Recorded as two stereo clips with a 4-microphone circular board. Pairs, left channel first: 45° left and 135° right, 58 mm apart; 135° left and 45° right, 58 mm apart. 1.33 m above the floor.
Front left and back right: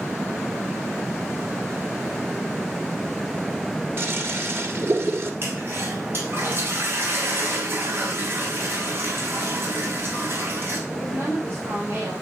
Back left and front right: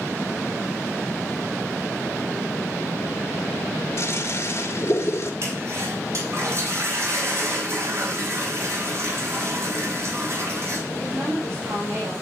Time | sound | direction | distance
4.0 | a toilet flushing | 175° left | 2.5 m
5.4 | a toilet flushing | 85° right | 6 m
10.9 | a woman speaking | 80° right | 6 m